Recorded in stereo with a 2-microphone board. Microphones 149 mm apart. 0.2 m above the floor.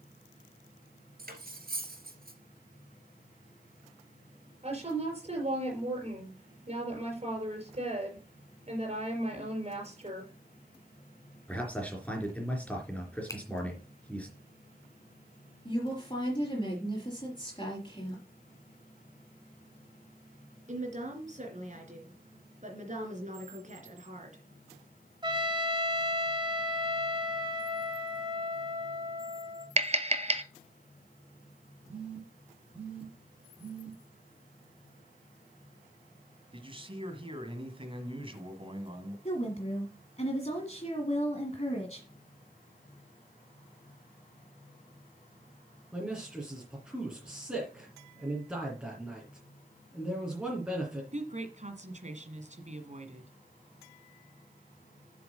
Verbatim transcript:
I shall not stay long at Morton, now that my father is dead, and that I am my own master. Perhaps I shall find it in my stocking on Christmas morning. He's... You will find it a magnificent sky camp. In Madame, certainly I do. But Madame is not a coquette at heart. Did you see or hear anything unusual going on? He went through, and of his own sheer will and courage. My mistress's papoose was sick, and it died that night. And there was one benefit. Too great concentration is to be avoided.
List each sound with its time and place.
1.2 s cutlery clinking: 75° right (ahead or behind), 2 m
4.6 s a woman speaking: 40° right (ahead or behind), 5 m
11.5 s a man speaking: 10° left (ahead or behind), 3.5 m
13.3 s a finger snap: 20° left (ahead or behind), 2 m
15.7 s a woman speaking: 30° left (ahead or behind), 4.5 m
20.7 s a woman speaking: 50° right (ahead or behind), 3 m
25.2 s a trumpet: 30° right (ahead or behind), 1.6 m
29.8 s tapping: 45° right (ahead or behind), 0.7 m
31.9 s a phone buzzing: 10° right (ahead or behind), 3.5 m
36.5 s a man speaking: 35° right (ahead or behind), 1.5 m
39.2 s a woman speaking: 45° left (ahead or behind), 1.5 m
45.9 s a man speaking: 5° right (ahead or behind), 3 m
51.1 s a woman speaking: 50° right (ahead or behind), 1.7 m